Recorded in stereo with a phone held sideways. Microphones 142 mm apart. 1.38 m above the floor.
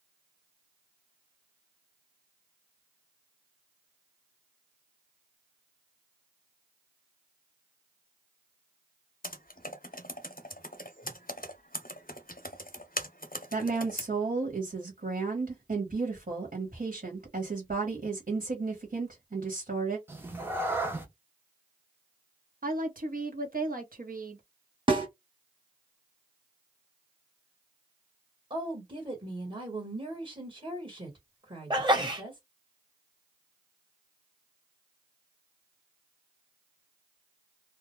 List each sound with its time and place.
9.2 s typing on a keyboard: 85° left, 0.6 m
13.5 s a woman speaking: 80° right, 1.2 m
20.1 s a cat meowing: 15° right (ahead or behind), 0.6 m
22.6 s a woman speaking: 80° right, 0.9 m
24.9 s a snare drum: 35° right (ahead or behind), 1.7 m
28.5 s a woman speaking: 40° right (ahead or behind), 1.3 m
31.7 s a sneeze: 30° right (ahead or behind), 1.0 m